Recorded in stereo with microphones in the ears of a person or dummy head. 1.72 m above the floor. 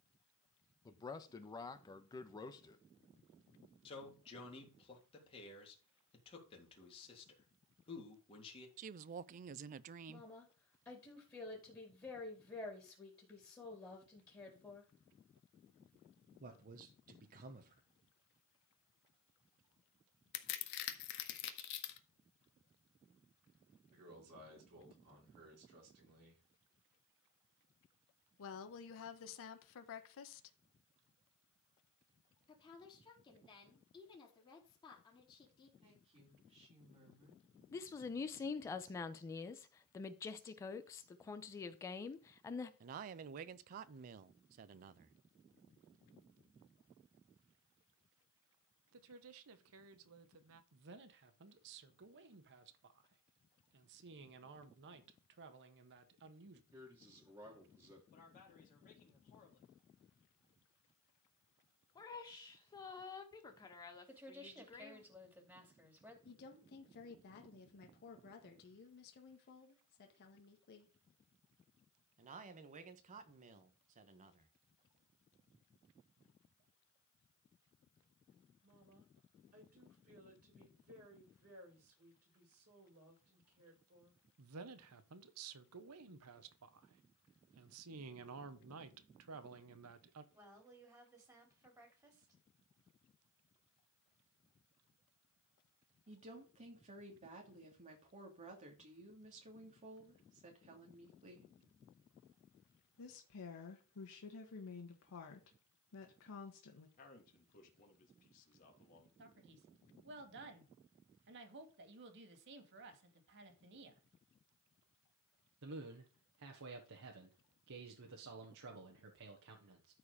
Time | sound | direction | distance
0.8 | a man speaking | 20° left (ahead or behind) | 1.1 m
3.9 | a man speaking | 30° left (ahead or behind) | 3.5 m
8.8 | a woman speaking | 40° right (ahead or behind) | 0.6 m
10.1 | a woman speaking | 20° left (ahead or behind) | 4 m
16.4 | a man speaking | 40° right (ahead or behind) | 1.2 m
20.3 | a crack | 55° left (ahead or behind) | 1.7 m
23.9 | a man speaking | 55° right (ahead or behind) | 7.5 m
28.4 | a woman speaking | 75° left (ahead or behind) | 1.6 m
32.5 | a woman speaking | 25° left (ahead or behind) | 4 m
35.8 | a woman speaking | 35° right (ahead or behind) | 4.5 m
37.7 | a woman speaking | 15° left (ahead or behind) | 0.7 m
42.8 | a man speaking | 40° right (ahead or behind) | 0.5 m
48.9 | a woman speaking | 75° right (ahead or behind) | 1.4 m
50.7 | a man speaking | 60° right (ahead or behind) | 1.6 m
56.7 | a man speaking | 10° right (ahead or behind) | 2 m
58.1 | a man speaking | 45° left (ahead or behind) | 3.5 m
62.0 | a woman speaking | 15° left (ahead or behind) | 2 m
64.1 | a woman speaking | 5° right (ahead or behind) | 3 m
66.2 | a woman speaking | 55° left (ahead or behind) | 1.7 m
72.2 | a man speaking | 40° right (ahead or behind) | 1.3 m
78.6 | a woman speaking | 50° right (ahead or behind) | 7 m
84.4 | a man speaking | 80° right | 1.4 m
90.3 | a woman speaking | 20° right (ahead or behind) | 4 m
96.1 | a woman speaking | 40° right (ahead or behind) | 3 m
103.0 | a woman speaking | 65° left (ahead or behind) | 1.6 m
107.0 | a man speaking | 45° left (ahead or behind) | 3 m
109.2 | a man speaking | 55° right (ahead or behind) | 2.5 m
115.6 | a man speaking | 70° right (ahead or behind) | 1.5 m